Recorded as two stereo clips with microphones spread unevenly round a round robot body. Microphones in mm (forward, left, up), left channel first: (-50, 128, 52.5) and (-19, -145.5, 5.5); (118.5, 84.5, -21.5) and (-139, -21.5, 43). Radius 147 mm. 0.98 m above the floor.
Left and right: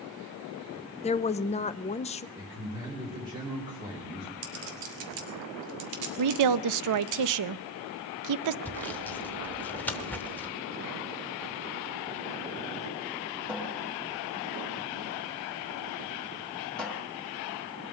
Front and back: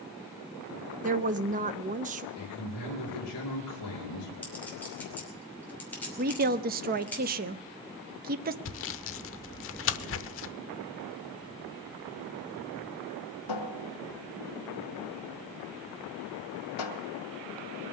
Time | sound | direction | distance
1.0 | a woman speaking | 150° left | 0.5 m
2.4 | a man speaking | 10° right | 4 m
4.4 | a clink | 60° right | 2.5 m
6.2 | a woman speaking | 95° right | 0.7 m
8.7 | sawing | 35° left | 0.7 m
13.5 | a cupboard door | 10° left | 2.5 m